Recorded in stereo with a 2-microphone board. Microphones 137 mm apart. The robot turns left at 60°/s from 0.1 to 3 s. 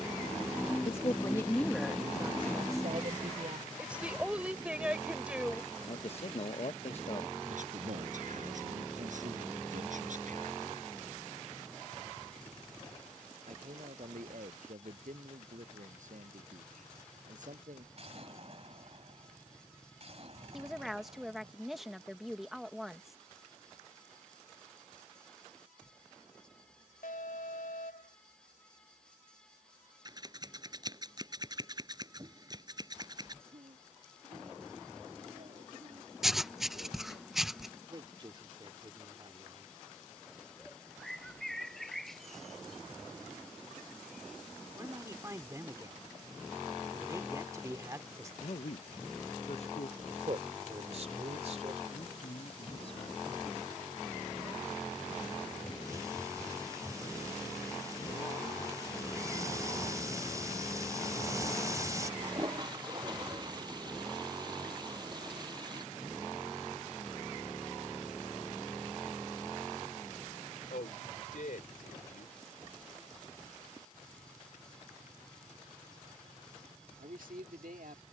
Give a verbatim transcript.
It's with when it mirror, Proxima said in B B S. It's the only thing I can do. Not the signal off the phone. This remote is inconceivably dangerous, Karen. I came out on the edge of the dimly glittering sandy beach, and something... He was aroused to a recognition of their beauty all at once. Where might we find them again? Are they yet to be had? Because on a reef, stretch feels a foot over the smooth stretch Oh, you did, did you? I received the day after.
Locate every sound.
0.8 s a woman speaking: 55° left; by 3.7 s 70° right
3.8 s a woman speaking: 10° right (ahead or behind)
5.9 s a man speaking: 50° left (ahead or behind)
7.5 s a man speaking: 65° right (ahead or behind)
13.5 s a man speaking: 65° right (ahead or behind)
18.0 s an explosion: 50° right (ahead or behind)
20.5 s a woman speaking: centre (ahead or behind)
27.0 s an alarm: 85° left
30.1 s scissors: 30° right (ahead or behind)
33.5 s a woman speaking: 55° right (ahead or behind)
36.2 s writing: centre (ahead or behind)
37.9 s a man speaking: 35° right (ahead or behind)
40.3 s a bird: centre (ahead or behind)
44.8 s a man speaking: 20° right (ahead or behind)
48.4 s a man speaking: 50° left (ahead or behind)
50.0 s a man speaking: 50° right (ahead or behind)
51.9 s a man speaking: 45° left (ahead or behind)
55.6 s a hiss: 25° right (ahead or behind)
62.2 s a toilet flushing: 30° right (ahead or behind)
70.7 s a man speaking: 75° left (ahead or behind)
77.0 s a man speaking: 80° right